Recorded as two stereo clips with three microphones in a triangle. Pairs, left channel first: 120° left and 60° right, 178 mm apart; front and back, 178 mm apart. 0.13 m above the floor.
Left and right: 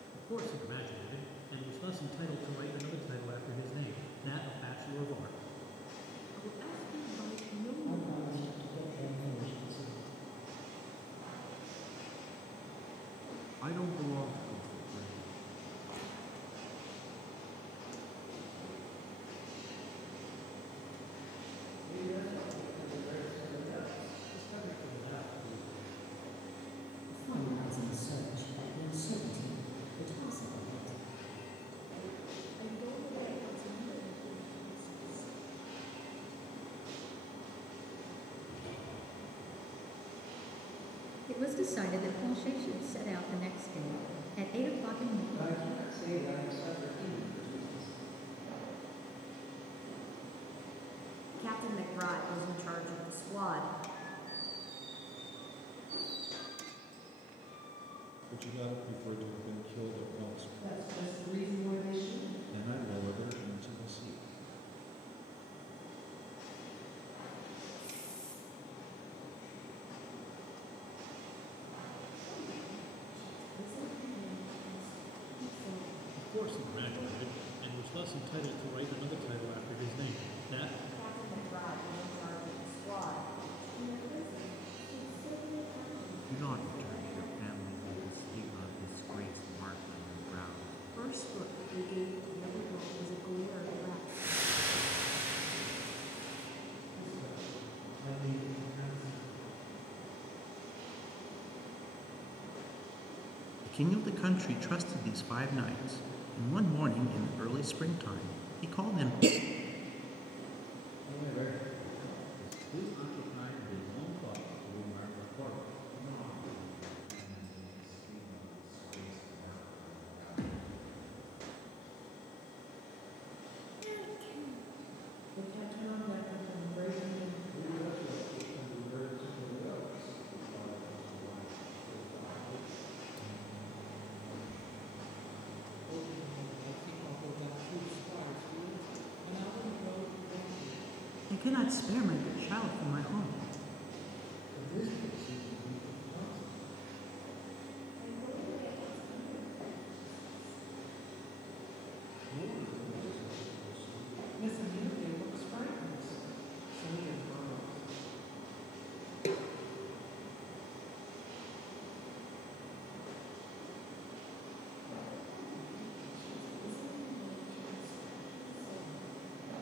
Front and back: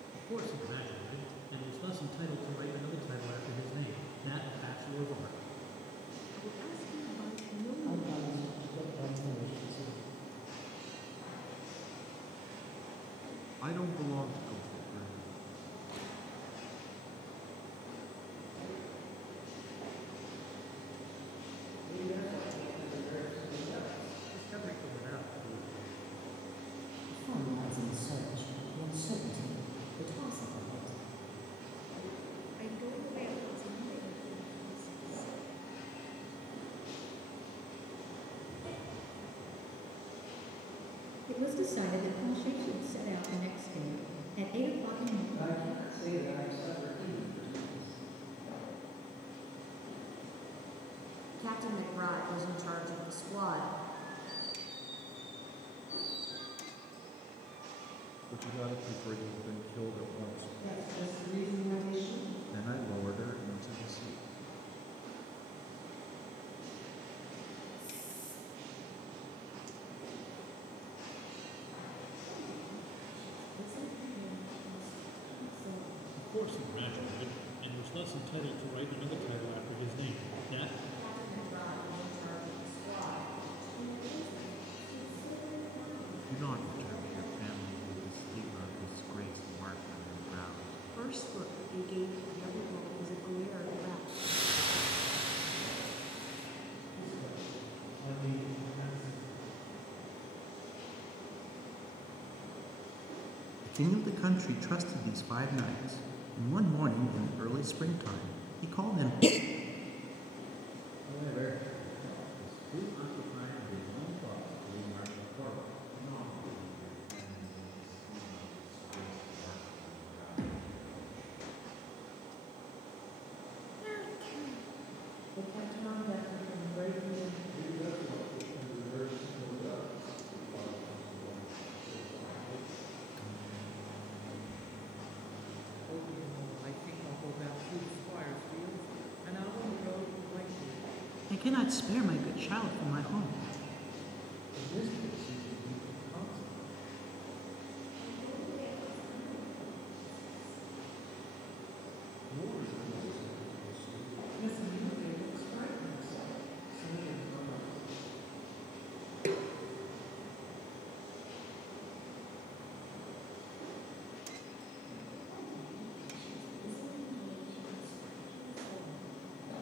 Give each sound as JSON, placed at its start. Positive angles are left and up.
{"t": 0.1, "sound": "a man speaking", "azimuth_deg": 155, "distance_m": 1.2}
{"t": 6.4, "sound": "a woman speaking", "azimuth_deg": 50, "distance_m": 1.3}
{"t": 7.8, "sound": "a man speaking", "azimuth_deg": 75, "distance_m": 3.5}
{"t": 13.6, "sound": "a man speaking", "azimuth_deg": -105, "distance_m": 1.1}
{"t": 15.9, "sound": "crushing", "azimuth_deg": 15, "distance_m": 4.5}
{"t": 21.9, "sound": "a man speaking", "azimuth_deg": -50, "distance_m": 4.0}
{"t": 24.3, "sound": "a man speaking", "azimuth_deg": 110, "distance_m": 1.3}
{"t": 27.1, "sound": "a woman speaking", "azimuth_deg": 120, "distance_m": 3.0}
{"t": 32.6, "sound": "a woman speaking", "azimuth_deg": 180, "distance_m": 2.0}
{"t": 38.5, "sound": "a cupboard door", "azimuth_deg": 95, "distance_m": 6.5}
{"t": 41.3, "sound": "a woman speaking", "azimuth_deg": -145, "distance_m": 1.9}
{"t": 45.4, "sound": "a man speaking", "azimuth_deg": 55, "distance_m": 5.5}
{"t": 51.4, "sound": "a woman speaking", "azimuth_deg": -130, "distance_m": 1.6}
{"t": 53.9, "sound": "a squeak", "azimuth_deg": 180, "distance_m": 4.0}
{"t": 58.3, "sound": "a man speaking", "azimuth_deg": -70, "distance_m": 1.5}
{"t": 60.6, "sound": "a woman speaking", "azimuth_deg": 5, "distance_m": 5.5}
{"t": 62.5, "sound": "a man speaking", "azimuth_deg": -55, "distance_m": 1.2}
{"t": 67.8, "sound": "a hiss", "azimuth_deg": 35, "distance_m": 2.5}
{"t": 72.2, "sound": "a woman speaking", "azimuth_deg": 170, "distance_m": 3.0}
{"t": 76.2, "sound": "a man speaking", "azimuth_deg": -15, "distance_m": 1.3}
{"t": 80.9, "sound": "a woman speaking", "azimuth_deg": -160, "distance_m": 4.5}
{"t": 83.8, "sound": "a woman speaking", "azimuth_deg": 5, "distance_m": 4.0}
{"t": 86.3, "sound": "a man speaking", "azimuth_deg": 65, "distance_m": 1.1}
{"t": 91.0, "sound": "a woman speaking", "azimuth_deg": 75, "distance_m": 1.6}
{"t": 94.1, "sound": "a splash", "azimuth_deg": -135, "distance_m": 2.5}
{"t": 97.0, "sound": "a man speaking", "azimuth_deg": -55, "distance_m": 7.0}
{"t": 103.7, "sound": "a man speaking", "azimuth_deg": -150, "distance_m": 1.0}
{"t": 109.2, "sound": "a gasp", "azimuth_deg": -55, "distance_m": 0.7}
{"t": 111.1, "sound": "a man speaking", "azimuth_deg": 140, "distance_m": 1.5}
{"t": 115.9, "sound": "a man speaking", "azimuth_deg": -20, "distance_m": 5.0}
{"t": 120.4, "sound": "a thud", "azimuth_deg": 140, "distance_m": 2.0}
{"t": 123.8, "sound": "a child speaking", "azimuth_deg": -80, "distance_m": 1.3}
{"t": 125.4, "sound": "a woman speaking", "azimuth_deg": -70, "distance_m": 4.0}
{"t": 127.5, "sound": "a man speaking", "azimuth_deg": 70, "distance_m": 2.5}
{"t": 133.0, "sound": "a microwave", "azimuth_deg": -80, "distance_m": 1.1}
{"t": 135.9, "sound": "a woman speaking", "azimuth_deg": -100, "distance_m": 2.0}
{"t": 141.3, "sound": "a man speaking", "azimuth_deg": -95, "distance_m": 1.1}
{"t": 144.6, "sound": "a man speaking", "azimuth_deg": 85, "distance_m": 3.5}
{"t": 148.0, "sound": "a woman speaking", "azimuth_deg": -10, "distance_m": 6.0}
{"t": 152.3, "sound": "a man speaking", "azimuth_deg": -115, "distance_m": 3.0}
{"t": 154.4, "sound": "a woman speaking", "azimuth_deg": 30, "distance_m": 4.0}
{"t": 159.2, "sound": "a snare drum", "azimuth_deg": 155, "distance_m": 1.3}
{"t": 165.3, "sound": "a woman speaking", "azimuth_deg": -20, "distance_m": 5.5}